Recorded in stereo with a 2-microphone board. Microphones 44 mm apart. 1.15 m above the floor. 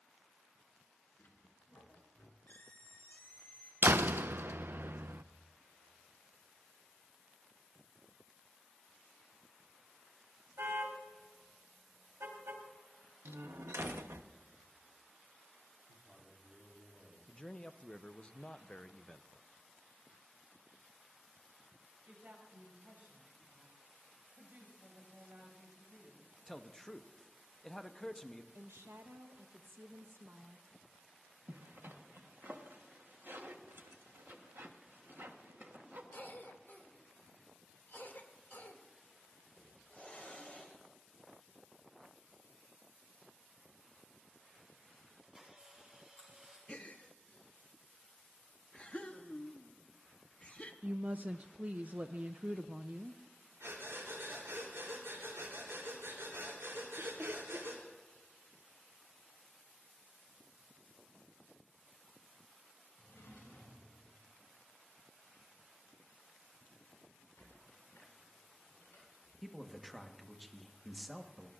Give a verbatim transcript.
The journey up the river was not very eventful. Tell the truth. It had occurred to me. In shadow, I could see them smile. You mustn't please let me intrude upon you. People of the tribe to which he himself belonged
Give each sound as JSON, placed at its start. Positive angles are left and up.
{"t": 1.2, "sound": "a squeak", "side_deg": 50, "distance_m": 2.5}
{"t": 3.8, "sound": "a door slam", "side_deg": -60, "distance_m": 0.5}
{"t": 10.6, "sound": "a car horn", "side_deg": -75, "distance_m": 3.5}
{"t": 13.2, "sound": "a door slam", "side_deg": -80, "distance_m": 0.9}
{"t": 15.9, "sound": "a man speaking", "side_deg": 20, "distance_m": 3.5}
{"t": 17.3, "sound": "a man speaking", "side_deg": 25, "distance_m": 0.5}
{"t": 22.1, "sound": "a woman speaking", "side_deg": -45, "distance_m": 6.0}
{"t": 26.5, "sound": "a man speaking", "side_deg": 20, "distance_m": 0.7}
{"t": 28.6, "sound": "a woman speaking", "side_deg": -70, "distance_m": 1.1}
{"t": 31.5, "sound": "a zipper", "side_deg": -60, "distance_m": 1.2}
{"t": 36.1, "sound": "a cough", "side_deg": 55, "distance_m": 2.5}
{"t": 39.6, "sound": "a hiss", "side_deg": 30, "distance_m": 5.0}
{"t": 45.2, "sound": "a camera shutter", "side_deg": -20, "distance_m": 6.5}
{"t": 46.7, "sound": "a gasp", "side_deg": 30, "distance_m": 1.0}
{"t": 50.8, "sound": "a woman speaking", "side_deg": -35, "distance_m": 0.5}
{"t": 53.6, "sound": "breathing", "side_deg": -85, "distance_m": 3.5}
{"t": 57.0, "sound": "laughter", "side_deg": -70, "distance_m": 1.7}
{"t": 63.0, "sound": "a drawer", "side_deg": 80, "distance_m": 5.5}
{"t": 67.4, "sound": "a squeak", "side_deg": 70, "distance_m": 8.5}
{"t": 69.4, "sound": "a man speaking", "side_deg": 0, "distance_m": 1.3}